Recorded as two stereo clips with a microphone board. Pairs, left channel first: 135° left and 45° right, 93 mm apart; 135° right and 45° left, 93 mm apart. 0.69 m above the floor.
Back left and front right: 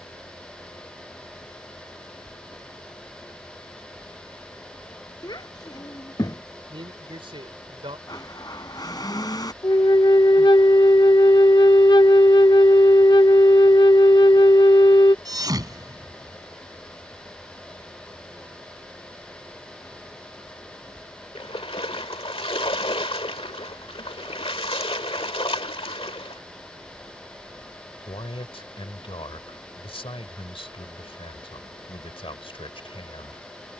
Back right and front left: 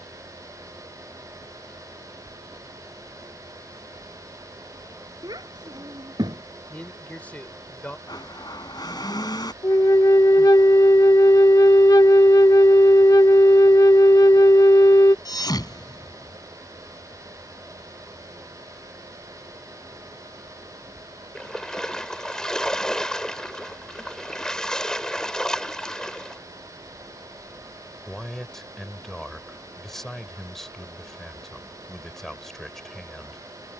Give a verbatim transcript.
This is the quiet and dark. Beside him stood the phantom with its outstretched hand.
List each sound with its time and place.
5.2 s a child speaking: 90° left; by 6.4 s 85° left
6.7 s a man speaking: 60° right
8.1 s a blender: straight behind
9.6 s a flute: 175° left
15.2 s a thud: 90° right
21.4 s a splash: 140° left
28.0 s a man speaking: 140° left